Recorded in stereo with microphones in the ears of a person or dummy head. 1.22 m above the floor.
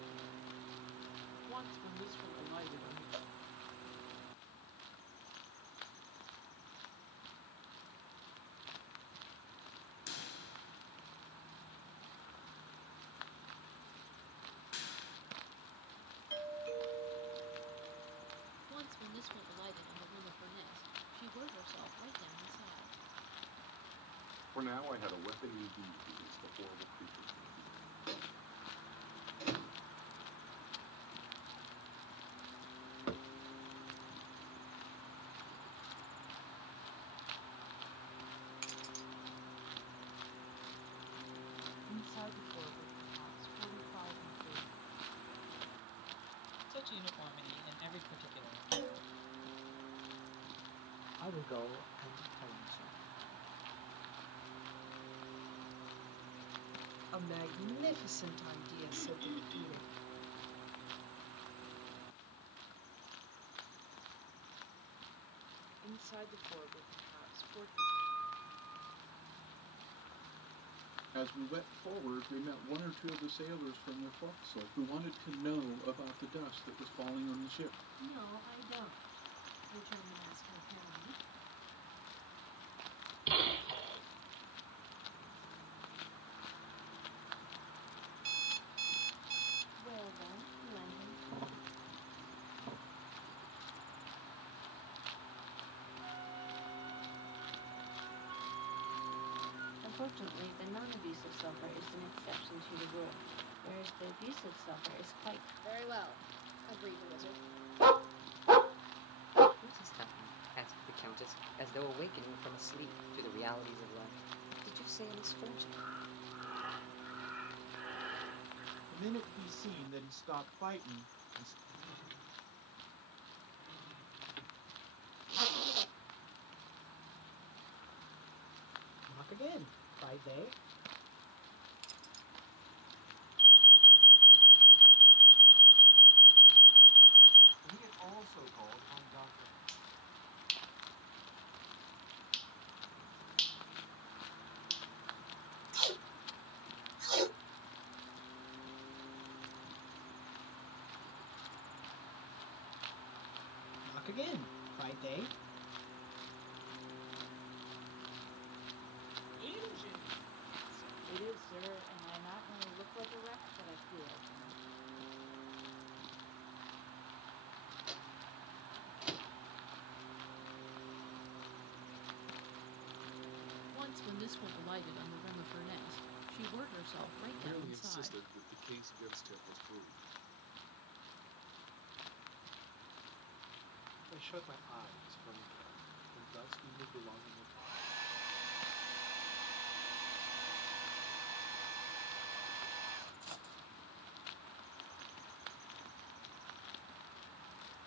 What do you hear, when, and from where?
1.5 s a woman speaking: 5° right (ahead or behind), 1.4 m; by 3.0 s 45° right (ahead or behind), 1.3 m
3.1 s a cowbell: 40° right (ahead or behind), 0.7 m
10.1 s a pop: 45° left (ahead or behind), 0.7 m
16.3 s a doorbell: 20° right (ahead or behind), 2.5 m
18.7 s a woman speaking: 35° right (ahead or behind), 1.0 m
24.6 s a man speaking: 10° right (ahead or behind), 1.4 m
28.1 s a microwave: 30° right (ahead or behind), 2.0 m
33.1 s a thud: 25° right (ahead or behind), 1.0 m
38.6 s keys jangling: 45° right (ahead or behind), 1.6 m
41.9 s a woman speaking: 20° left (ahead or behind), 1.2 m
46.7 s a man speaking: 25° left (ahead or behind), 0.9 m
48.7 s a clunk: 50° right (ahead or behind), 0.8 m
51.2 s a man speaking: 15° left (ahead or behind), 1.2 m
57.1 s a woman speaking: 80° right, 1.1 m
58.9 s throat clearing: 60° right (ahead or behind), 1.2 m
65.8 s a woman speaking: 15° right (ahead or behind), 1.2 m
67.8 s a piano: 5° right (ahead or behind), 2.5 m
71.1 s a man speaking: 40° right (ahead or behind), 1.0 m
78.0 s a woman speaking: 25° right (ahead or behind), 2.5 m
83.3 s a gunshot: 30° right (ahead or behind), 2.5 m
88.2 s an alarm clock: 35° right (ahead or behind), 2 m
89.8 s a woman speaking: 10° left (ahead or behind), 1.7 m
91.2 s a crack: 25° right (ahead or behind), 0.9 m
96.0 s a flute: 20° right (ahead or behind), 0.6 m
99.8 s a woman speaking: centre (ahead or behind), 2.5 m
105.6 s a woman speaking: 15° right (ahead or behind), 1.0 m
107.8 s a dog barking: 20° right (ahead or behind), 1.5 m
109.6 s a man speaking: 10° left (ahead or behind), 0.7 m
115.8 s breathing: 5° right (ahead or behind), 1.1 m
118.9 s a man speaking: 55° right (ahead or behind), 0.7 m
121.6 s a drawer: 10° right (ahead or behind), 2 m
125.3 s a zipper: 75° right (ahead or behind), 0.7 m
129.1 s a man speaking: 30° left (ahead or behind), 0.6 m
131.8 s keys jangling: 55° right (ahead or behind), 1.4 m
133.4 s an alarm: 5° left (ahead or behind), 2 m
137.6 s a man speaking: 15° right (ahead or behind), 3 m
139.7 s a finger snap: 5° left (ahead or behind), 0.8 m
145.7 s tape being pulled: 25° right (ahead or behind), 1.9 m
153.8 s a man speaking: 30° left (ahead or behind), 1.0 m
159.4 s a woman speaking: 5° right (ahead or behind), 1.7 m
161.1 s a woman speaking: 5° left (ahead or behind), 0.7 m
167.9 s a microwave: 5° right (ahead or behind), 0.6 m
173.7 s a woman speaking: 40° right (ahead or behind), 0.6 m
177.3 s a man speaking: 70° right (ahead or behind), 1.0 m
184.1 s a man speaking: centre (ahead or behind), 0.9 m
187.6 s a hair dryer: 10° right (ahead or behind), 3 m
193.2 s a dropped coin: 10° right (ahead or behind), 3 m